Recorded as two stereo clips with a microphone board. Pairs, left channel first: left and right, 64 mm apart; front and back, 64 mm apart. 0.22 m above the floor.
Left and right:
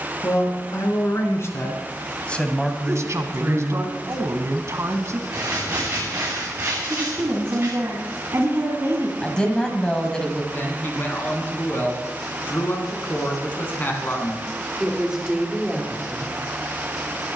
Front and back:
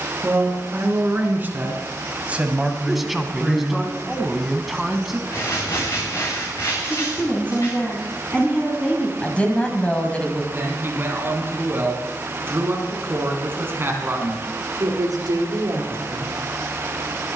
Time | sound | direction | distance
0.2 | a man speaking | 125° left | 4 m
2.9 | a man speaking | 95° right | 1.3 m
5.3 | crumpling | 30° right | 5 m
6.9 | a woman speaking | 60° right | 2.5 m
9.2 | a woman speaking | 35° left | 1.6 m
10.5 | a man speaking | 140° left | 2.5 m
14.8 | a woman speaking | 175° right | 4 m